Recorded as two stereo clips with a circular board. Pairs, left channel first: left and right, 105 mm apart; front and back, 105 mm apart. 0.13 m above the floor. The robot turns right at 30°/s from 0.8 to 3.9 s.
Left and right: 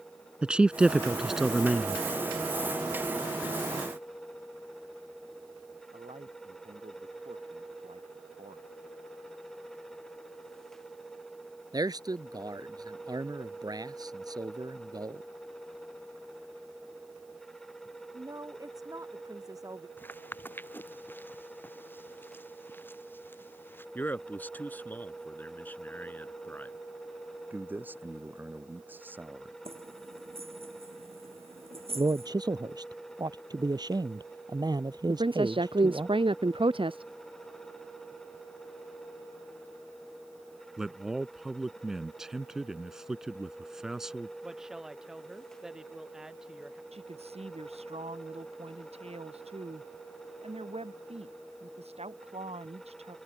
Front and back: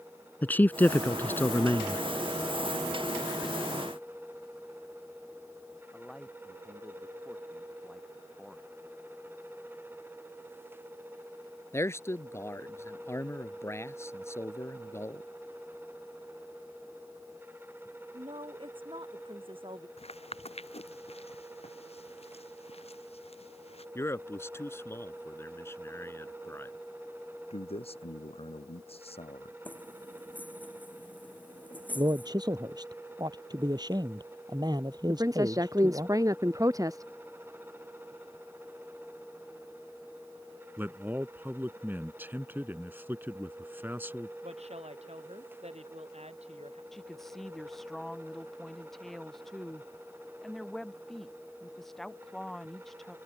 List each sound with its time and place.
0.4 s a man speaking: 30° right; by 2.0 s 5° left
5.9 s a man speaking: 90° right
11.7 s a man speaking: 55° right
18.1 s a woman speaking: 145° right
20.0 s footsteps: 20° left
23.9 s a man speaking: 35° left
27.5 s a man speaking: 20° right
29.6 s keys jangling: 75° right
31.9 s a man speaking: 135° right
35.1 s a woman speaking: 125° right
40.8 s a man speaking: 165° right
44.4 s a woman speaking: 175° right
46.9 s a woman speaking: 85° right